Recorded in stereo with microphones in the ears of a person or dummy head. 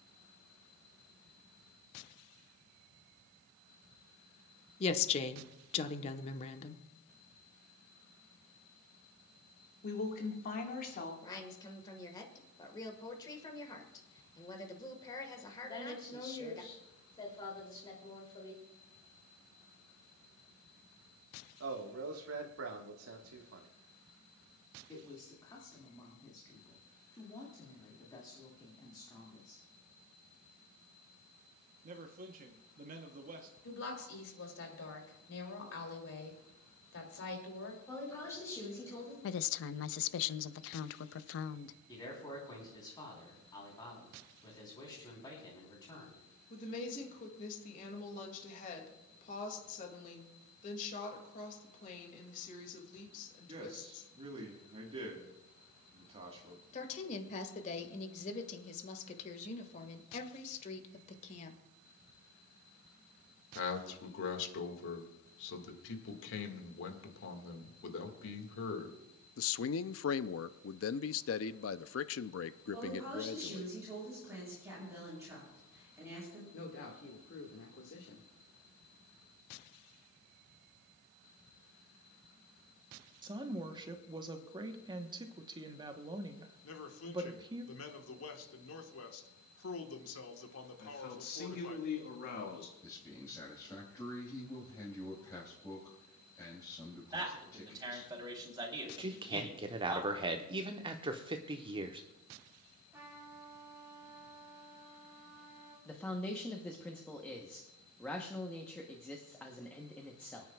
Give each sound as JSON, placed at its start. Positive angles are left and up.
{"t": 4.8, "sound": "a woman speaking", "side_deg": 40, "distance_m": 1.0}
{"t": 9.8, "sound": "a woman speaking", "side_deg": 45, "distance_m": 1.7}
{"t": 11.2, "sound": "a woman speaking", "side_deg": 25, "distance_m": 1.5}
{"t": 15.6, "sound": "a woman speaking", "side_deg": 20, "distance_m": 3.0}
{"t": 21.6, "sound": "a man speaking", "side_deg": -85, "distance_m": 1.5}
{"t": 24.9, "sound": "a woman speaking", "side_deg": 15, "distance_m": 2.0}
{"t": 31.8, "sound": "a man speaking", "side_deg": -40, "distance_m": 0.9}
{"t": 33.6, "sound": "a woman speaking", "side_deg": 65, "distance_m": 3.0}
{"t": 37.9, "sound": "a woman speaking", "side_deg": 10, "distance_m": 5.0}
{"t": 39.2, "sound": "a woman speaking", "side_deg": 75, "distance_m": 0.7}
{"t": 41.9, "sound": "a man speaking", "side_deg": 20, "distance_m": 3.5}
{"t": 46.5, "sound": "a woman speaking", "side_deg": 45, "distance_m": 2.5}
{"t": 53.5, "sound": "a man speaking", "side_deg": -40, "distance_m": 1.6}
{"t": 56.7, "sound": "a woman speaking", "side_deg": 45, "distance_m": 1.8}
{"t": 63.5, "sound": "a man speaking", "side_deg": 75, "distance_m": 1.8}
{"t": 69.4, "sound": "a man speaking", "side_deg": 70, "distance_m": 0.5}
{"t": 72.7, "sound": "a woman speaking", "side_deg": -20, "distance_m": 7.5}
{"t": 76.5, "sound": "a man speaking", "side_deg": 75, "distance_m": 1.7}
{"t": 83.2, "sound": "a woman speaking", "side_deg": -20, "distance_m": 1.1}
{"t": 86.6, "sound": "a man speaking", "side_deg": 70, "distance_m": 1.3}
{"t": 90.8, "sound": "a man speaking", "side_deg": 50, "distance_m": 1.7}
{"t": 92.8, "sound": "a man speaking", "side_deg": 20, "distance_m": 3.0}
{"t": 97.1, "sound": "a man speaking", "side_deg": -15, "distance_m": 3.5}
{"t": 99.0, "sound": "a man speaking", "side_deg": -25, "distance_m": 0.8}
{"t": 102.9, "sound": "a trumpet", "side_deg": -20, "distance_m": 4.0}
{"t": 105.8, "sound": "a man speaking", "side_deg": 5, "distance_m": 0.9}